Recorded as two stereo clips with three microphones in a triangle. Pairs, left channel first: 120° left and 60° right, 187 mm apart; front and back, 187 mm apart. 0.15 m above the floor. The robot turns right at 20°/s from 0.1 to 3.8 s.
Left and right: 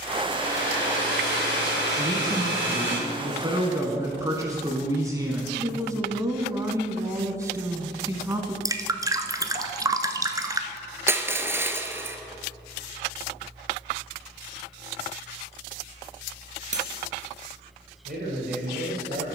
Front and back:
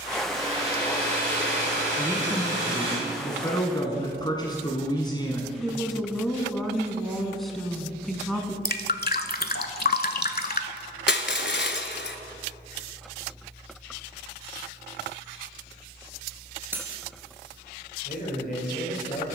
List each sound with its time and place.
0.3 s a hair dryer: 115° left, 3.5 m; by 3.0 s 165° left, 3.5 m
2.0 s a man speaking: 55° right, 1.3 m; by 5.5 s 20° right, 1.3 m
5.6 s a woman speaking: 85° right, 1.1 m
8.7 s dripping: 5° left, 0.6 m
11.1 s crushing: 15° left, 0.6 m
16.7 s cutlery clinking: 105° right, 1.6 m
18.1 s a man speaking: 35° right, 3.5 m